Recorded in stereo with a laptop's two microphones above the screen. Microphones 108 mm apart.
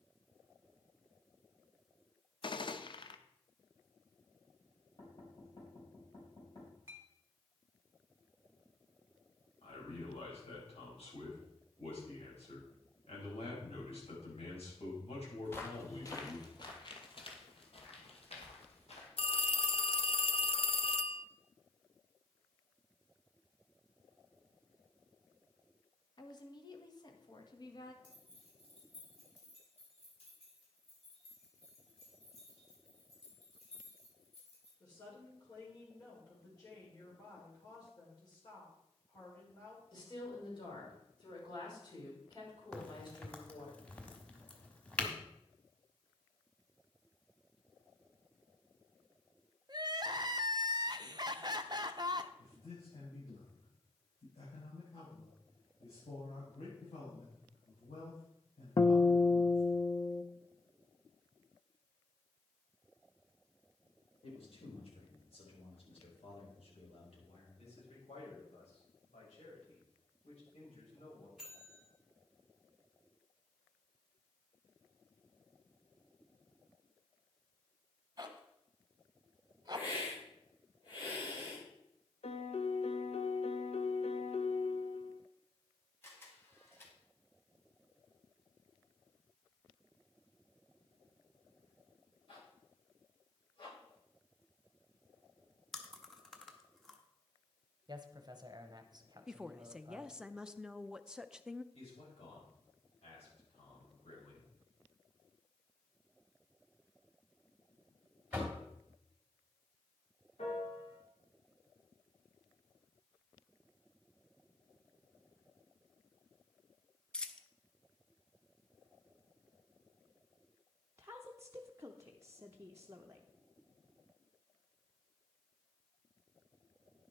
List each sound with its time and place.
2.4 s a gunshot: 45° left (ahead or behind), 0.6 m
5.0 s knocking: 40° left (ahead or behind), 4 m
6.9 s a clink: 20° right (ahead or behind), 2.5 m
9.6 s a man speaking: 70° left (ahead or behind), 5.5 m
15.4 s footsteps: 20° left (ahead or behind), 1.8 m; by 19.1 s 70° left (ahead or behind), 2.5 m
19.2 s a phone ringing: 60° left (ahead or behind), 0.5 m
26.2 s a woman speaking: 40° left (ahead or behind), 1.6 m
28.0 s keys jangling: 80° left, 5 m
34.8 s a woman speaking: 35° left (ahead or behind), 3.5 m
39.9 s a woman speaking: 45° left (ahead or behind), 5.5 m
42.7 s a crack: 10° left (ahead or behind), 1.1 m
49.7 s crying: 40° right (ahead or behind), 0.6 m
52.4 s a man speaking: 70° left (ahead or behind), 6 m
58.8 s a guitar: 30° left (ahead or behind), 0.8 m
64.2 s a man speaking: 60° left (ahead or behind), 4.5 m
67.6 s a man speaking: 80° left, 6.5 m
71.4 s a bell: 5° right (ahead or behind), 2 m
78.2 s a zipper: 35° right (ahead or behind), 0.9 m
79.8 s a hiss: 45° left (ahead or behind), 5 m
82.2 s a piano: 70° left (ahead or behind), 0.7 m
86.0 s a camera shutter: 20° left (ahead or behind), 2.5 m
92.3 s a zipper: 55° left (ahead or behind), 5.5 m
95.7 s chewing: 5° left (ahead or behind), 0.8 m
97.9 s a man speaking: 40° right (ahead or behind), 0.8 m
99.3 s a woman speaking: 5° right (ahead or behind), 0.6 m
101.7 s a man speaking: 70° left (ahead or behind), 6 m
108.3 s knocking: 15° right (ahead or behind), 3 m
110.4 s a piano: 70° left (ahead or behind), 2.5 m
117.1 s a dropped coin: 10° left (ahead or behind), 0.6 m
121.0 s a woman speaking: 25° right (ahead or behind), 0.7 m